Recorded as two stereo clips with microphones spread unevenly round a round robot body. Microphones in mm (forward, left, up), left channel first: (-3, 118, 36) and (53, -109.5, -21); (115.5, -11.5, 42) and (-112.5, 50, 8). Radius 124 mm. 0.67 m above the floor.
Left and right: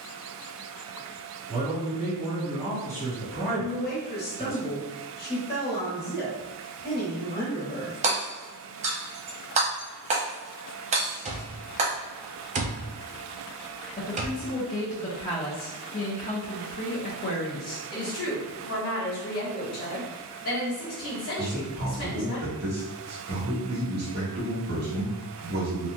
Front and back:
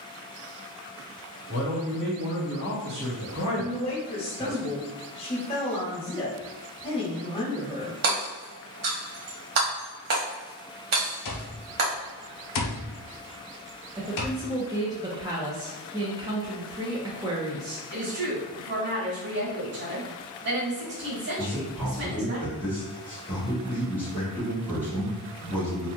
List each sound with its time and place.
1.5 s a man speaking: 145° right, 1.9 m
3.6 s a woman speaking: 50° left, 1.4 m
8.0 s hammering: 145° right, 1.1 m
11.2 s an alarm clock: 15° right, 0.7 m
14.0 s a woman speaking: 150° left, 0.7 m
17.9 s a woman speaking: 135° left, 1.6 m
21.4 s a man speaking: 100° right, 1.2 m